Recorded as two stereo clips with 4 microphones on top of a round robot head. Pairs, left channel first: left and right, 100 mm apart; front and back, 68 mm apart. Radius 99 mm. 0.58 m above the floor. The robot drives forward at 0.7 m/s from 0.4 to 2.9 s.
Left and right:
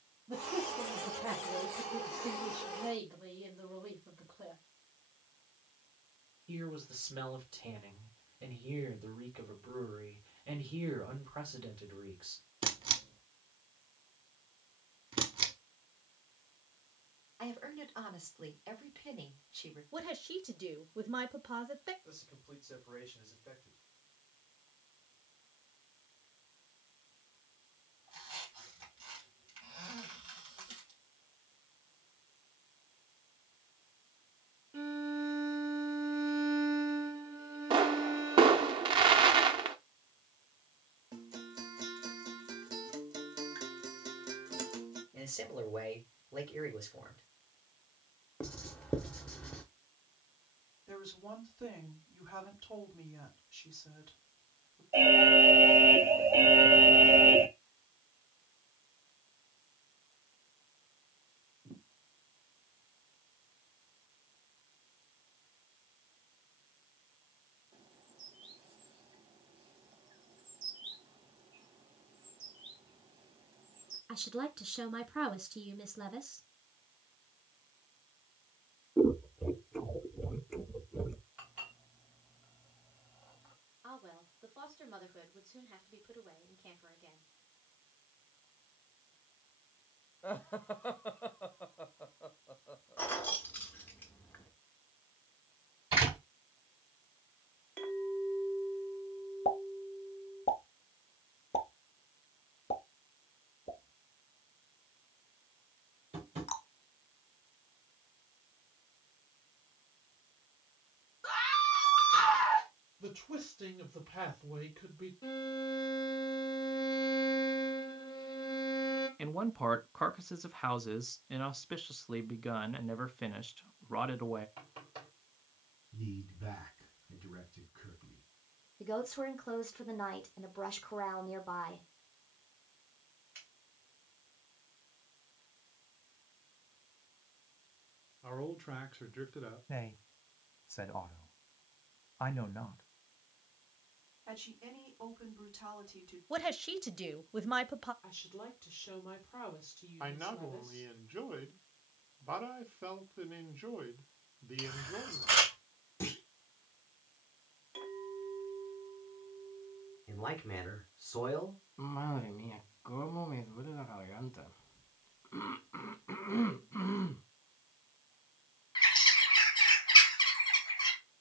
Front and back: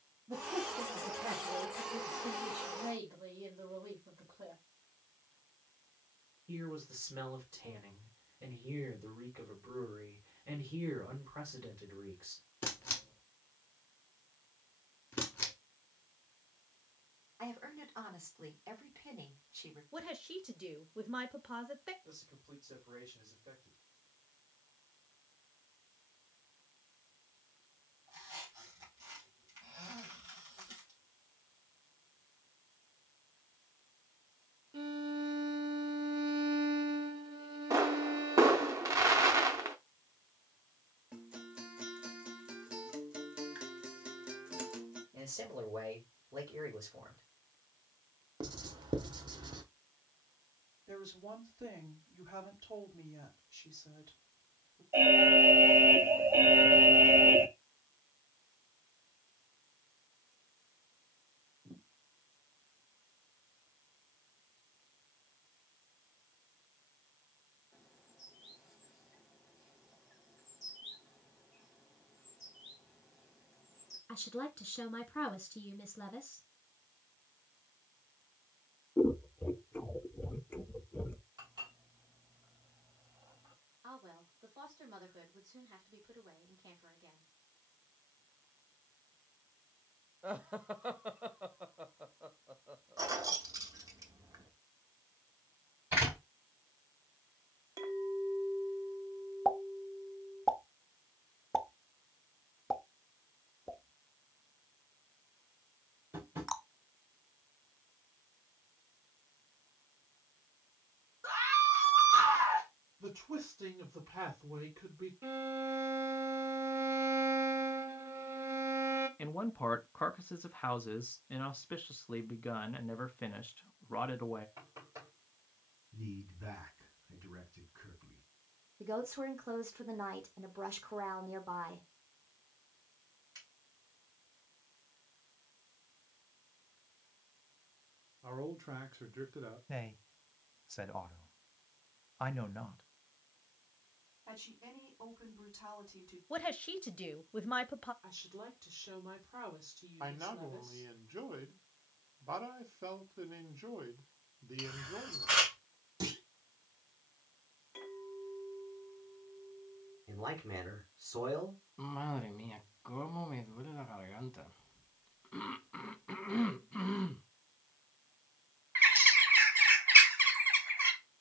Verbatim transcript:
The twisting of the cataract to distinguish vaguely in the relief of the cliff. Here was the smell of tanning, and here the reek of a brewery, and here unprecedented reeks. I have earned it honestly, every penny, she replied. What has she to do with my papa's effect? Thus a complete separation is effective. In a similar way, Lake Erie was formed. There is one thing you haven't told me yet, she said. I should like to show my prowess to you, Miss Levis. Ah well, the foster motherhood would soon have to be put away and canker again. The twisting of the pathway could be... In one part, carcasses of houses, inauspiciously begun and never finished, rotted away. Lead back, I directed curtly. The goats were enclosed for the night in a brush corral nearby. Our old tracks are drifted up. Nay, said Otto. I know not. Had she any open brutality to... What has she to do with my papa? I should like to show my prowess to you, I Miss not Levis. Only enjoyed, but I felt and enjoyed the enjoyment. In like manner, soil... Madre mía, cómo me duele la garganta.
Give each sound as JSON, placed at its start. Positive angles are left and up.
{"t": 0.3, "sound": "a man speaking", "azimuth_deg": -130, "distance_m": 1.5}
{"t": 6.5, "sound": "a man speaking", "azimuth_deg": -125, "distance_m": 3.0}
{"t": 12.6, "sound": "a camera shutter", "azimuth_deg": -60, "distance_m": 0.9}
{"t": 17.4, "sound": "a woman speaking", "azimuth_deg": -140, "distance_m": 3.0}
{"t": 19.9, "sound": "a woman speaking", "azimuth_deg": -105, "distance_m": 0.8}
{"t": 22.0, "sound": "a man speaking", "azimuth_deg": -175, "distance_m": 3.5}
{"t": 28.1, "sound": "a squeak", "azimuth_deg": -130, "distance_m": 3.0}
{"t": 34.7, "sound": "a violin", "azimuth_deg": -155, "distance_m": 0.6}
{"t": 37.7, "sound": "a pop", "azimuth_deg": -135, "distance_m": 0.5}
{"t": 41.1, "sound": "a guitar", "azimuth_deg": -110, "distance_m": 1.1}
{"t": 45.1, "sound": "a man speaking", "azimuth_deg": -150, "distance_m": 3.0}
{"t": 48.4, "sound": "writing", "azimuth_deg": 175, "distance_m": 0.5}
{"t": 50.9, "sound": "a woman speaking", "azimuth_deg": -150, "distance_m": 3.5}
{"t": 54.9, "sound": "an alarm", "azimuth_deg": -145, "distance_m": 0.6}
{"t": 61.6, "sound": "a thud", "azimuth_deg": -130, "distance_m": 1.3}
{"t": 67.7, "sound": "a bird", "azimuth_deg": -90, "distance_m": 2.0}
{"t": 74.1, "sound": "a woman speaking", "azimuth_deg": -35, "distance_m": 1.1}
{"t": 79.0, "sound": "scissors", "azimuth_deg": 5, "distance_m": 0.8}
{"t": 81.4, "sound": "dishes clattering", "azimuth_deg": -170, "distance_m": 3.0}
{"t": 83.8, "sound": "a woman speaking", "azimuth_deg": -155, "distance_m": 3.0}
{"t": 90.2, "sound": "laughter", "azimuth_deg": 140, "distance_m": 0.8}
{"t": 93.0, "sound": "keys jangling", "azimuth_deg": 160, "distance_m": 1.0}
{"t": 95.9, "sound": "a door slam", "azimuth_deg": -120, "distance_m": 3.5}
{"t": 97.8, "sound": "a clink", "azimuth_deg": 170, "distance_m": 1.1}
{"t": 99.5, "sound": "a pop", "azimuth_deg": 85, "distance_m": 0.8}
{"t": 106.1, "sound": "tapping", "azimuth_deg": -120, "distance_m": 3.0}
{"t": 111.2, "sound": "a scream", "azimuth_deg": 175, "distance_m": 1.5}
{"t": 113.0, "sound": "a man speaking", "azimuth_deg": -140, "distance_m": 3.5}
{"t": 115.2, "sound": "a violin", "azimuth_deg": 135, "distance_m": 1.0}
{"t": 119.2, "sound": "a man speaking", "azimuth_deg": 0, "distance_m": 0.7}
{"t": 124.6, "sound": "knocking", "azimuth_deg": -130, "distance_m": 4.0}
{"t": 125.9, "sound": "a man speaking", "azimuth_deg": -130, "distance_m": 4.5}
{"t": 128.8, "sound": "a woman speaking", "azimuth_deg": 170, "distance_m": 1.2}
{"t": 133.3, "sound": "a finger snap", "azimuth_deg": -160, "distance_m": 3.0}
{"t": 138.2, "sound": "a man speaking", "azimuth_deg": 180, "distance_m": 0.8}
{"t": 139.7, "sound": "a man speaking", "azimuth_deg": 70, "distance_m": 0.7}
{"t": 144.3, "sound": "a woman speaking", "azimuth_deg": -135, "distance_m": 4.0}
{"t": 146.3, "sound": "a woman speaking", "azimuth_deg": -10, "distance_m": 0.6}
{"t": 148.0, "sound": "a woman speaking", "azimuth_deg": 160, "distance_m": 2.5}
{"t": 150.0, "sound": "a man speaking", "azimuth_deg": -160, "distance_m": 1.0}
{"t": 154.6, "sound": "a camera shutter", "azimuth_deg": -105, "distance_m": 2.5}
{"t": 156.0, "sound": "a clunk", "azimuth_deg": 160, "distance_m": 0.7}
{"t": 157.8, "sound": "a clink", "azimuth_deg": -80, "distance_m": 2.0}
{"t": 160.1, "sound": "a man speaking", "azimuth_deg": 165, "distance_m": 2.5}
{"t": 161.8, "sound": "a cough", "azimuth_deg": 70, "distance_m": 0.9}
{"t": 168.8, "sound": "a bird", "azimuth_deg": 125, "distance_m": 1.5}